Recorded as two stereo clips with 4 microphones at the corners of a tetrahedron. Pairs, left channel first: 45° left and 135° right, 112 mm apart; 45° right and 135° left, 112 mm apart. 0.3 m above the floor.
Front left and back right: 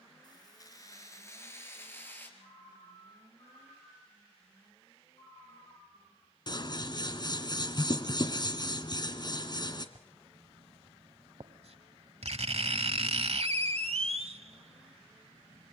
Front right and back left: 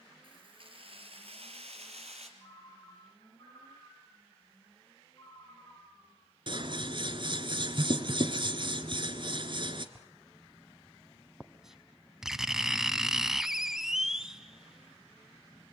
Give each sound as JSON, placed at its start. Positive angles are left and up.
{"t": 0.2, "sound": "keys jangling", "azimuth_deg": 95, "distance_m": 3.5}
{"t": 2.4, "sound": "a ringtone", "azimuth_deg": 20, "distance_m": 5.5}
{"t": 6.5, "sound": "scissors", "azimuth_deg": 95, "distance_m": 1.9}
{"t": 9.9, "sound": "writing", "azimuth_deg": -140, "distance_m": 0.9}